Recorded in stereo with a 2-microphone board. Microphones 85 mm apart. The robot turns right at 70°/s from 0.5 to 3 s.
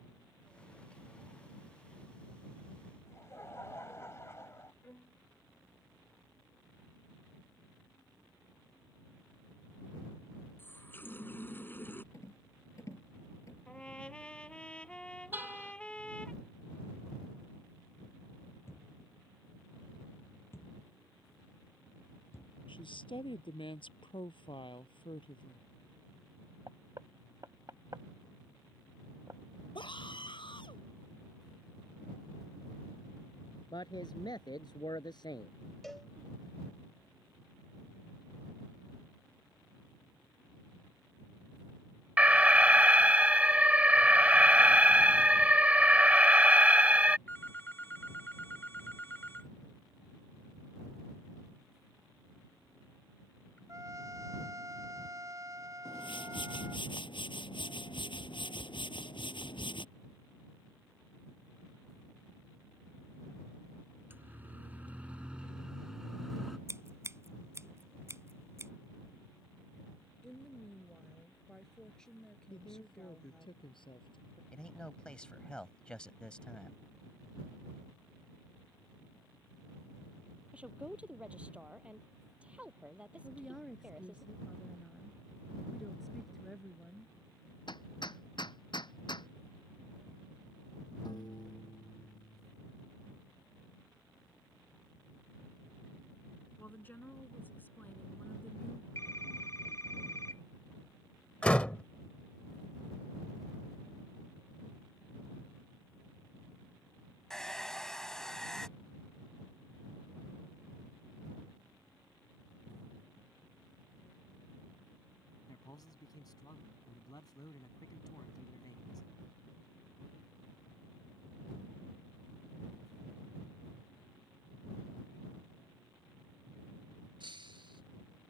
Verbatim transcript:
She studied the man's profile furtively. But his methods were the same. Took himself to... It ain't no place for health just at this time. I shall go to the registrar and tell her that this well, we are exclusive, Mother and I. We don't speak to everyone. While the general was explaining, one of the new pulses became stronger, and the blood flowed in a quicker torrent through their veins.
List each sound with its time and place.
3.1 s laughter: 35° left (ahead or behind)
4.8 s a violin: 25° left (ahead or behind)
10.6 s a running tap: 25° left (ahead or behind)
12.1 s a rattle: 40° left (ahead or behind)
13.7 s a trumpet: 15° left (ahead or behind)
15.3 s a car horn: 25° right (ahead or behind)
18.7 s a thud: 30° left (ahead or behind)
22.7 s a woman speaking: 80° left
26.7 s knocking: 45° right (ahead or behind)
29.8 s a scream: 70° left (ahead or behind)
33.7 s a man speaking: 60° left (ahead or behind)
35.8 s a cowbell: 5° left (ahead or behind)
42.2 s an alarm: 20° right (ahead or behind)
47.3 s a phone ringing: 25° left (ahead or behind)
53.7 s a trumpet: 40° right (ahead or behind)
55.9 s a whoosh: 70° left (ahead or behind)
64.1 s a siren: 25° right (ahead or behind); by 66.6 s centre (ahead or behind)
66.7 s scissors: 35° right (ahead or behind)
70.2 s a woman speaking: 5° left (ahead or behind)
72.5 s a woman speaking: 75° left (ahead or behind)
74.5 s a man speaking: 10° left (ahead or behind)
80.5 s a woman speaking: 15° right (ahead or behind)
83.2 s a woman speaking: centre (ahead or behind)
87.7 s hammering: 65° left (ahead or behind)
91.0 s a piano: 55° left (ahead or behind)
96.6 s a woman speaking: 20° left (ahead or behind)
99.0 s a phone ringing: 35° left (ahead or behind)
101.4 s a door slam: 15° left (ahead or behind)
107.3 s a hair dryer: 5° left (ahead or behind)
115.5 s a man speaking: 50° left (ahead or behind)
127.2 s breaking glass: 70° right (ahead or behind)